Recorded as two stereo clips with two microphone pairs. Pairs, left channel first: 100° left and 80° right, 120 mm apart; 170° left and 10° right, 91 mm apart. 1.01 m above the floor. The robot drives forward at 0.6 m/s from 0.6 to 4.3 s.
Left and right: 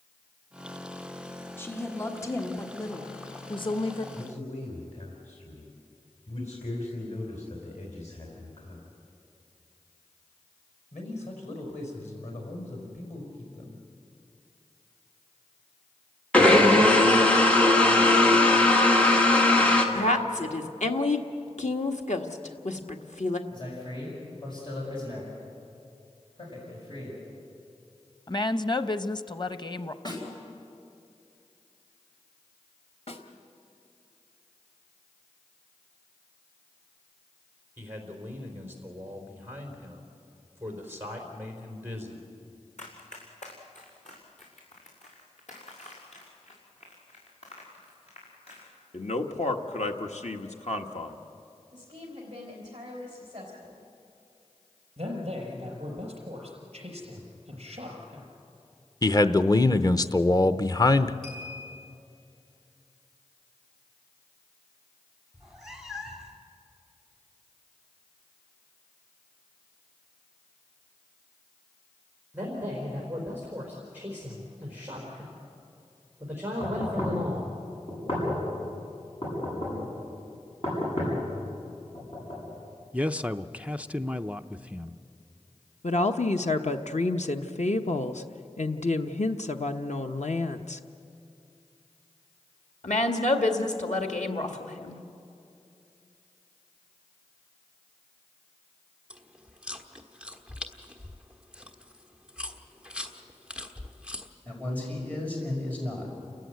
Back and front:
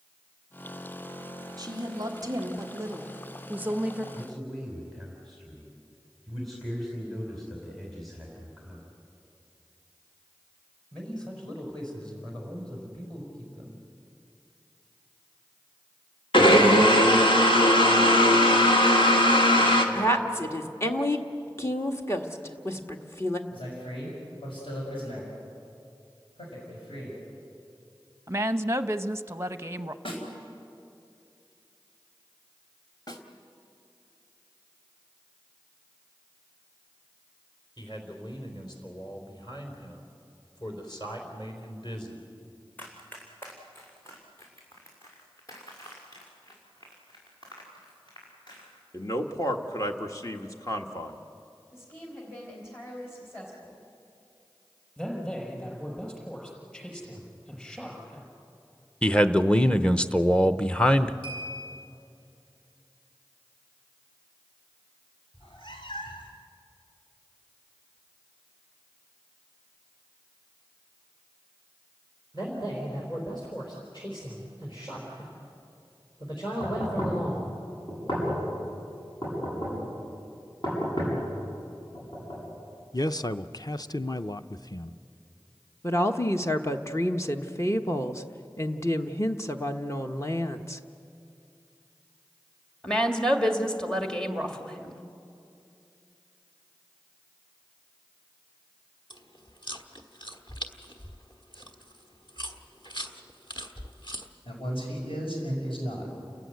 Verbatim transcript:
She had loved him but little, was only the... It was the waning tapestry. You would scarcely notice that the edges had been cut. Many such little places are the homes of the people who keep them. Perhaps it is Emily King's ghost, whispered Felix. Was I free or still a prisoner? Perfectly free. A man's no business to let a game roll. He had to lean against the wall behind him, for the sight made him dizzy. In no part could I perceive its confine. The scheme had been entirely successful. Then they that were best horsed chased him and shot him. He had to lean against the wall behind him. Then they that were best horsed chased him and shot him. But the child went from them all. Yes, I will cast in my lot with him. But all these are but dreams and fables, and dim hints of unknown lands. A man's no business to let a game ruffle him. At once he is and is not.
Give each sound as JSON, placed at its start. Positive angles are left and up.
{"t": 1.6, "sound": "a woman speaking", "azimuth_deg": 30, "distance_m": 2.5}
{"t": 4.2, "sound": "a man speaking", "azimuth_deg": 85, "distance_m": 4.0}
{"t": 10.9, "sound": "a man speaking", "azimuth_deg": 90, "distance_m": 5.5}
{"t": 16.3, "sound": "a blender", "azimuth_deg": 180, "distance_m": 2.0}
{"t": 19.9, "sound": "a woman speaking", "azimuth_deg": 110, "distance_m": 1.6}
{"t": 23.5, "sound": "a man speaking", "azimuth_deg": 150, "distance_m": 6.5}
{"t": 28.3, "sound": "a woman speaking", "azimuth_deg": 50, "distance_m": 0.7}
{"t": 30.1, "sound": "a snare drum", "azimuth_deg": 155, "distance_m": 4.0}
{"t": 33.1, "sound": "a snare drum", "azimuth_deg": 130, "distance_m": 1.7}
{"t": 37.8, "sound": "a man speaking", "azimuth_deg": -150, "distance_m": 3.5}
{"t": 42.8, "sound": "running footsteps", "azimuth_deg": 100, "distance_m": 4.5}
{"t": 48.9, "sound": "a man speaking", "azimuth_deg": 120, "distance_m": 1.5}
{"t": 51.7, "sound": "a woman speaking", "azimuth_deg": -130, "distance_m": 4.5}
{"t": 55.0, "sound": "a man speaking", "azimuth_deg": -115, "distance_m": 5.5}
{"t": 59.0, "sound": "a man speaking", "azimuth_deg": 100, "distance_m": 0.7}
{"t": 61.2, "sound": "a clink", "azimuth_deg": -175, "distance_m": 6.0}
{"t": 65.3, "sound": "a cat meowing", "azimuth_deg": -165, "distance_m": 2.5}
{"t": 72.3, "sound": "a man speaking", "azimuth_deg": -155, "distance_m": 4.0}
{"t": 76.6, "sound": "knocking", "azimuth_deg": 140, "distance_m": 8.5}
{"t": 82.9, "sound": "a man speaking", "azimuth_deg": -155, "distance_m": 0.6}
{"t": 85.8, "sound": "a woman speaking", "azimuth_deg": 115, "distance_m": 0.9}
{"t": 92.8, "sound": "a woman speaking", "azimuth_deg": 90, "distance_m": 1.8}
{"t": 99.1, "sound": "chewing", "azimuth_deg": -160, "distance_m": 1.2}
{"t": 104.5, "sound": "a man speaking", "azimuth_deg": 180, "distance_m": 5.5}